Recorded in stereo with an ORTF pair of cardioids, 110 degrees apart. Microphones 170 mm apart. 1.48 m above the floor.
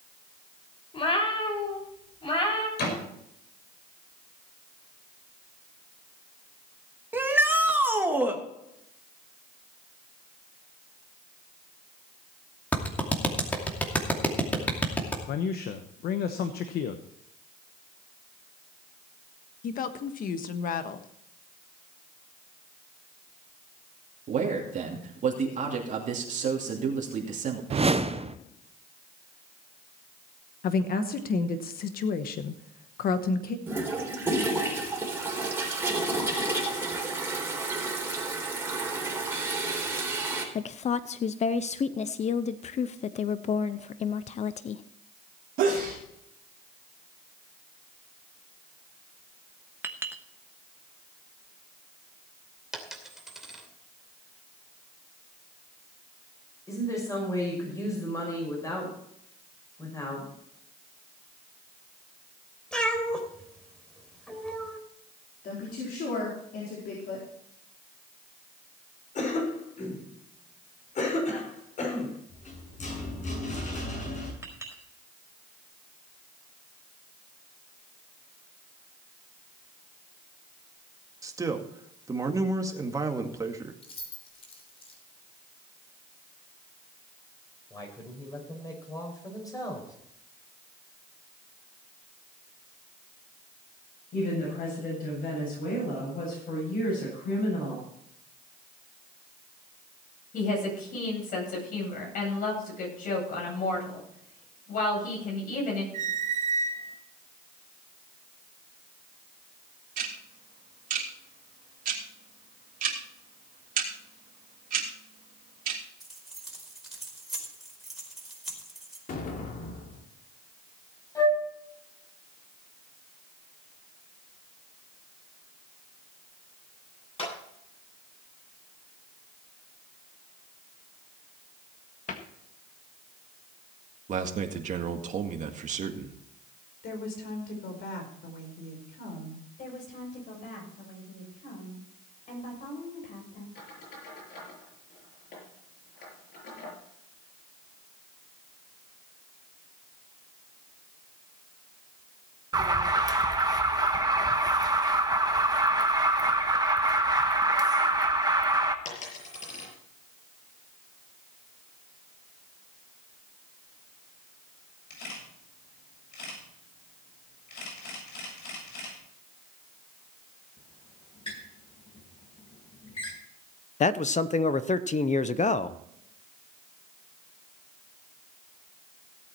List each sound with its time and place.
0.9 s a cat meowing: 35° left, 3 m; by 2.7 s 30° left, 4.5 m
2.8 s a door slam: 65° left, 5.5 m
7.1 s a shout: 10° right, 2.5 m
12.7 s a clap: 10° left, 2.5 m
15.3 s a man speaking: 70° left, 1.0 m
19.6 s a woman speaking: 55° left, 1.3 m
24.3 s a man speaking: 50° right, 3 m
27.7 s a whoosh: 35° right, 0.6 m
30.6 s a woman speaking: 65° left, 1.0 m
33.7 s a toilet flushing: 15° right, 4 m
40.5 s a woman speaking: 45° left, 0.6 m
45.6 s a sneeze: 70° right, 1.7 m
49.8 s a clink: 15° right, 1.3 m
52.7 s a dropped coin: 5° right, 2.5 m
56.7 s a woman speaking: 20° left, 6 m
62.7 s a cat meowing: 5° left, 3 m
65.4 s a woman speaking: 60° left, 4.5 m
69.2 s a cough: 45° left, 5.5 m
72.3 s a rattle: 45° left, 7.5 m
74.4 s a clink: 15° right, 4.5 m
81.2 s a man speaking: 20° right, 2 m
83.8 s keys jangling: 35° left, 3 m
87.7 s a man speaking: 20° left, 5.5 m
94.1 s a woman speaking: 55° left, 8 m
100.3 s a woman speaking: 55° left, 9.5 m
105.9 s a squeak: 50° right, 1.4 m
110.0 s ticking: 55° right, 3 m
116.0 s keys jangling: straight ahead, 4.5 m
119.1 s an explosion: 55° left, 2.5 m
121.2 s a flute: 20° left, 10 m
127.2 s a clap: 35° left, 9 m
132.1 s a cupboard door: 50° left, 1.7 m
134.1 s a man speaking: 45° right, 2.0 m
136.8 s a woman speaking: 65° left, 4.5 m
139.6 s a woman speaking: 50° left, 8 m
143.6 s a squeak: 70° left, 7.5 m
152.5 s an alarm: 25° right, 1.1 m
158.8 s a dropped coin: 45° left, 6.5 m
164.9 s a camera shutter: 70° left, 7.5 m
170.6 s a squeak: 30° left, 9.5 m
173.8 s a man speaking: 45° left, 0.5 m